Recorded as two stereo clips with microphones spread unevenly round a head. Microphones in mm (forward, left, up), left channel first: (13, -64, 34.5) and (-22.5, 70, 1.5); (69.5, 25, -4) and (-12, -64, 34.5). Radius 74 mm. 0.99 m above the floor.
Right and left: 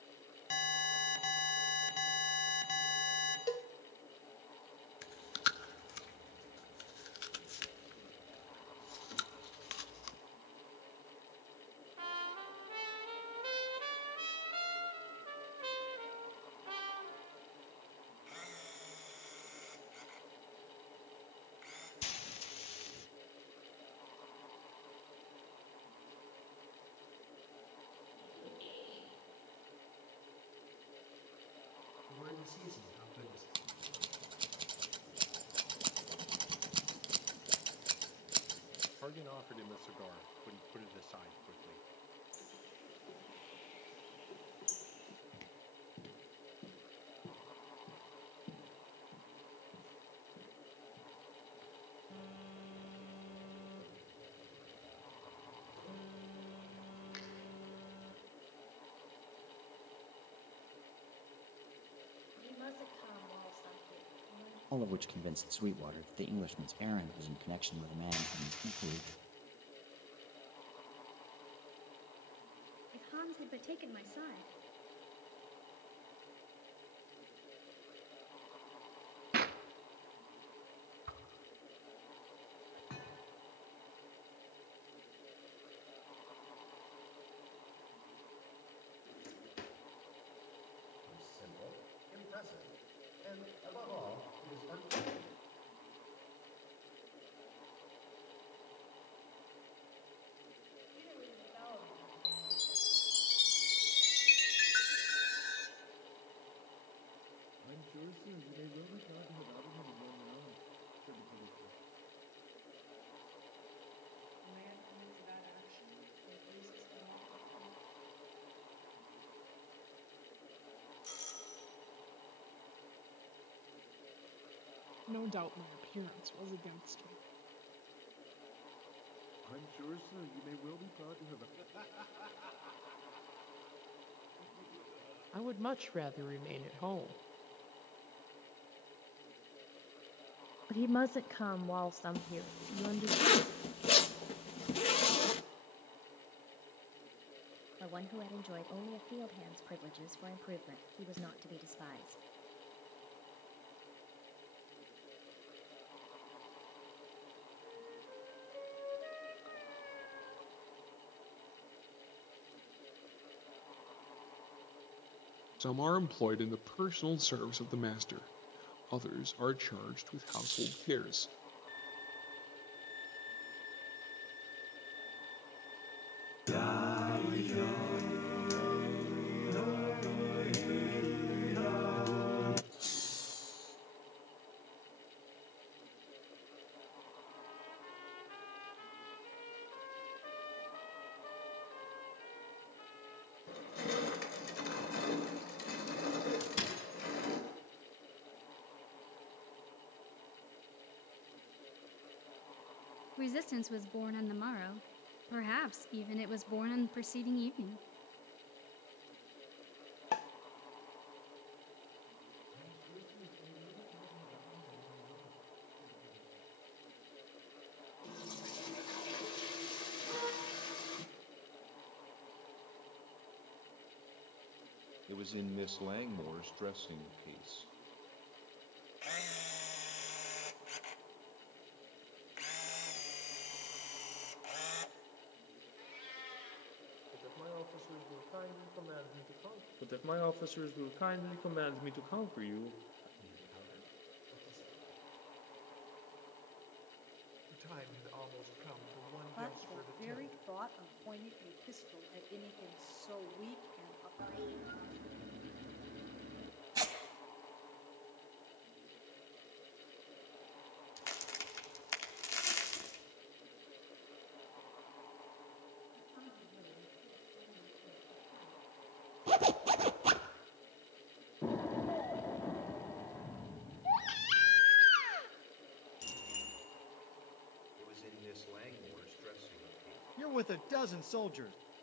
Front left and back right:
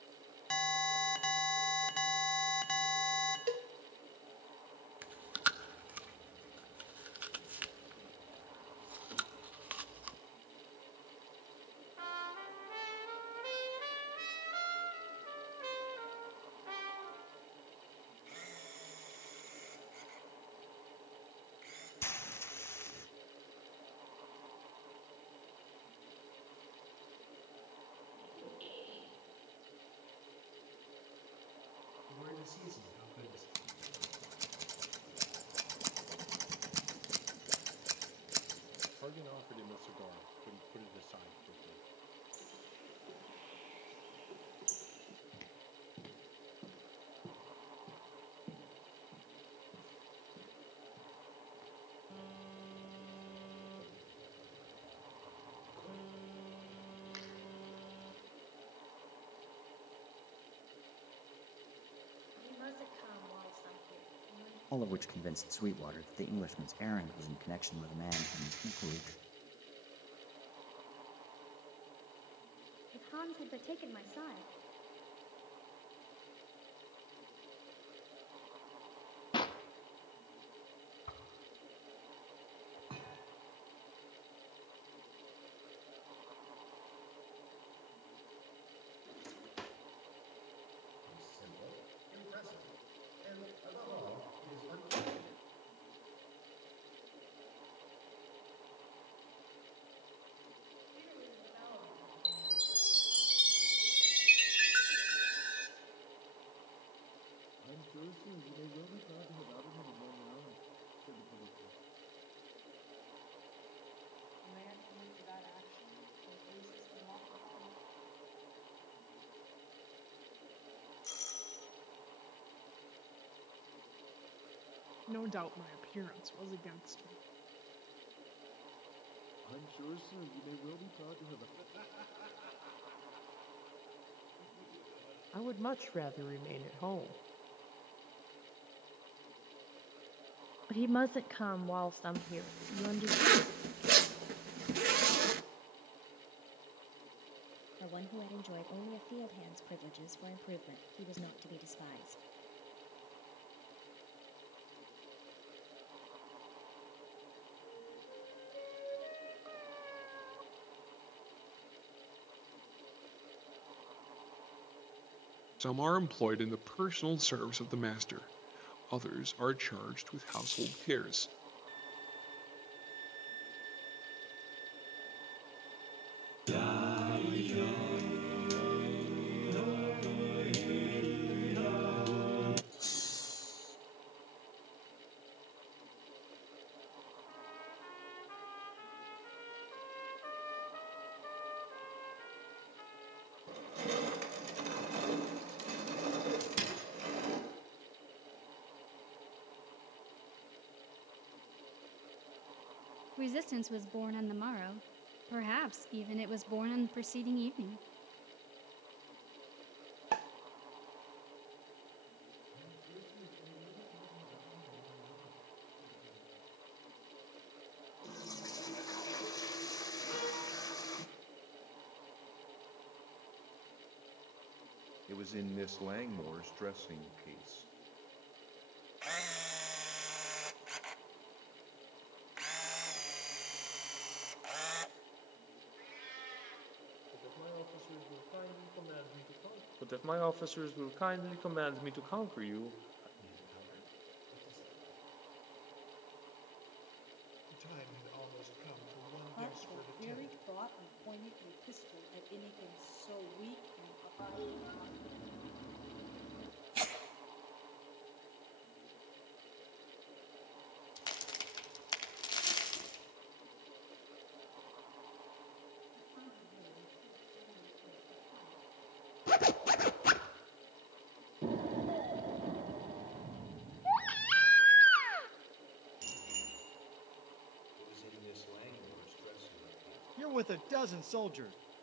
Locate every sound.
0.5 s an alarm: 35° right, 3 m
3.5 s a cowbell: 140° right, 1.1 m
5.0 s chewing: 55° right, 1.3 m
12.0 s a trumpet: 165° left, 2.5 m
18.3 s a camera shutter: 165° right, 5 m
22.0 s frying: 30° right, 0.8 m
28.1 s a squeak: 55° right, 9 m
32.1 s a man speaking: 155° right, 6.5 m
33.5 s scissors: 150° left, 1.1 m
39.0 s a man speaking: 175° left, 1.2 m
42.3 s a bird: 115° right, 1.5 m
45.3 s footsteps: 20° right, 1.5 m; by 51.7 s 70° right, 7 m
52.1 s a phone buzzing: 55° right, 7.5 m
57.1 s a finger snap: 70° right, 9 m
62.4 s a woman speaking: 120° right, 5 m
64.7 s a man speaking: 90° left, 1.2 m
68.1 s frying: 160° right, 1.7 m
72.9 s a woman speaking: 115° left, 2.5 m
79.3 s a clap: 105° left, 0.9 m
81.1 s a whoosh: 85° left, 2.5 m
82.9 s a thud: 85° right, 6 m
89.0 s a drawer: 45° right, 1.4 m
91.1 s a man speaking: 145° right, 7.5 m
94.9 s a gunshot: 110° right, 0.7 m
100.9 s a woman speaking: 155° right, 5.5 m
102.2 s a chime: 55° right, 2.5 m
107.6 s a man speaking: 95° left, 1.4 m
114.4 s a woman speaking: 125° left, 3 m
121.0 s a doorbell: 10° right, 3.5 m
125.1 s a woman speaking: 130° left, 0.6 m
129.4 s a man speaking: 5° left, 1.3 m
131.6 s laughter: 160° right, 2.5 m
135.3 s a woman speaking: 45° left, 0.9 m
140.7 s a woman speaking: 5° left, 0.5 m
142.2 s a zipper: 130° right, 0.8 m
147.8 s a woman speaking: 25° left, 1.1 m
151.2 s a snare drum: 80° left, 0.6 m
157.6 s a flute: 10° left, 5 m
159.4 s a cat meowing: 70° right, 1.7 m
165.6 s a man speaking: 15° right, 0.6 m
170.3 s a dropped coin: 100° left, 2 m
171.7 s a violin: 110° right, 6 m
176.5 s singing: 150° right, 0.5 m
182.7 s laughter: 10° right, 3 m
187.3 s a trumpet: 25° right, 5 m
193.5 s crushing: 100° right, 4.5 m
196.4 s a door slam: 120° right, 7 m
203.2 s a woman speaking: 95° right, 0.9 m
210.1 s a pop: 115° right, 0.6 m
212.5 s a man speaking: 120° right, 9.5 m
218.0 s a toilet flushing: 20° right, 1.9 m
220.1 s a violin: 35° left, 2 m
225.1 s a man speaking: 150° left, 1.4 m
229.0 s a camera shutter: 35° right, 0.9 m
235.8 s a cat meowing: 130° right, 9.5 m
237.1 s a man speaking: 40° left, 3.5 m
239.8 s a man speaking: 40° right, 1.3 m
243.2 s a man speaking: 120° right, 5 m
247.5 s a man speaking: 30° left, 3.5 m
249.4 s a woman speaking: 20° left, 2.5 m
254.2 s a toilet flushing: 100° left, 2.5 m
256.8 s tearing paper: 175° left, 2.5 m
261.0 s a crack: straight ahead, 3 m
265.9 s a woman speaking: 105° right, 8.5 m
269.3 s a zipper: 50° left, 0.7 m
271.4 s an explosion: 140° right, 0.7 m
273.9 s a baby crying: 25° right, 1.0 m
276.0 s a bicycle bell: 115° right, 10 m
277.8 s a man speaking: 10° left, 5 m
280.2 s a man speaking: 105° right, 1.0 m